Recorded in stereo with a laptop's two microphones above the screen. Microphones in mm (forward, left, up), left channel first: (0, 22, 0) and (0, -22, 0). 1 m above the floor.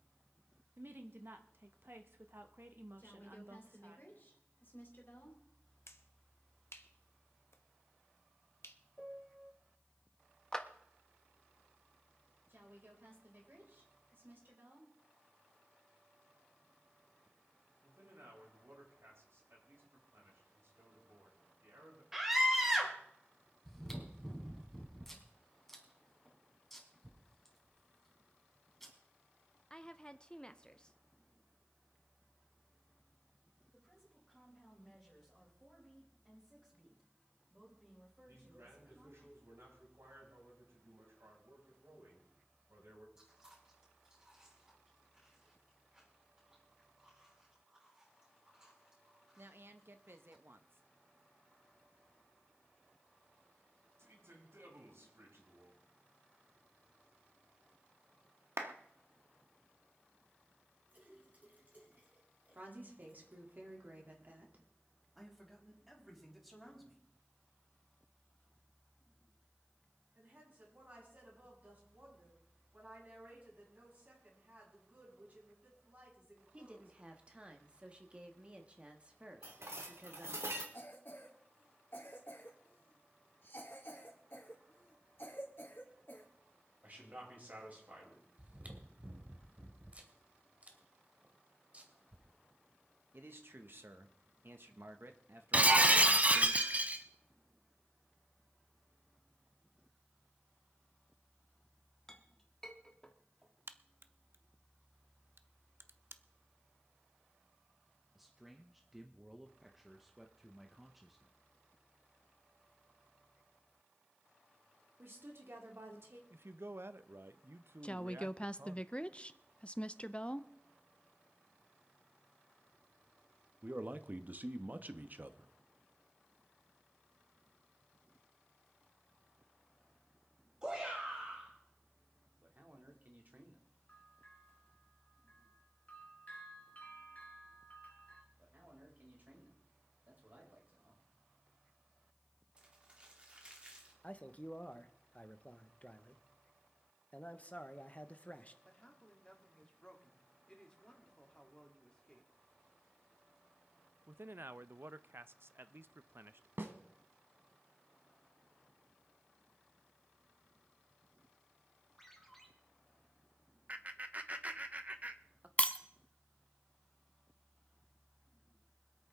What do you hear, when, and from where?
0.8 s a woman speaking: 55° right (ahead or behind), 1.4 m
3.0 s a woman speaking: 50° left (ahead or behind), 3 m
5.9 s a finger snap: 75° left (ahead or behind), 1.1 m
9.0 s a piano: centre (ahead or behind), 0.8 m
10.5 s a clap: 15° left (ahead or behind), 1.4 m
12.5 s a woman speaking: 55° right (ahead or behind), 5 m
17.8 s a man speaking: 75° right (ahead or behind), 5.5 m
22.1 s a scream: 10° right (ahead or behind), 4.5 m
23.6 s chewing: 5° left (ahead or behind), 3.5 m
29.7 s a woman speaking: 20° left (ahead or behind), 0.6 m
33.7 s a woman speaking: 5° right (ahead or behind), 4 m
38.3 s a man speaking: 85° right, 6 m
43.2 s chewing: 15° right (ahead or behind), 4.5 m
49.4 s a woman speaking: 60° right (ahead or behind), 1.1 m
54.0 s a man speaking: 70° right (ahead or behind), 6 m
58.6 s a clap: 70° right (ahead or behind), 1.2 m
60.9 s a splash: 40° right (ahead or behind), 6 m
62.5 s a woman speaking: 40° right (ahead or behind), 2.5 m
65.2 s a man speaking: 5° right (ahead or behind), 5 m
70.2 s a woman speaking: 40° right (ahead or behind), 8.5 m
76.5 s a woman speaking: 25° right (ahead or behind), 1.2 m
79.4 s dishes clattering: 85° right, 2 m
80.7 s a cough: 60° left (ahead or behind), 2.5 m
86.8 s a man speaking: 40° right (ahead or behind), 6.5 m
88.4 s chewing: 35° right (ahead or behind), 2 m
93.1 s a man speaking: 55° right (ahead or behind), 1.4 m
95.5 s breaking glass: 35° right (ahead or behind), 1.1 m
102.1 s a clink: 15° left (ahead or behind), 1.3 m
103.7 s a crack: 55° right (ahead or behind), 0.6 m
108.2 s a man speaking: 5° right (ahead or behind), 0.8 m
115.0 s a woman speaking: 60° right (ahead or behind), 2 m
116.3 s a man speaking: 60° right (ahead or behind), 0.6 m
117.8 s a woman speaking: 25° left (ahead or behind), 0.5 m
123.6 s a man speaking: 40° right (ahead or behind), 0.9 m
130.6 s a shout: 20° right (ahead or behind), 6.5 m
132.4 s a man speaking: 45° right (ahead or behind), 2.5 m
133.9 s a bell: 35° left (ahead or behind), 2.5 m
138.4 s a man speaking: 45° right (ahead or behind), 5.5 m
142.6 s crumpling: 25° right (ahead or behind), 3 m
144.0 s a man speaking: 30° left (ahead or behind), 1.0 m
148.7 s a woman speaking: 20° left (ahead or behind), 3 m
154.1 s a man speaking: 60° right (ahead or behind), 0.6 m
156.6 s a snare drum: 55° right (ahead or behind), 1.5 m
162.0 s a ringtone: 5° left (ahead or behind), 4 m
163.7 s laughter: 35° right (ahead or behind), 0.9 m
165.6 s breaking glass: 30° left (ahead or behind), 1.0 m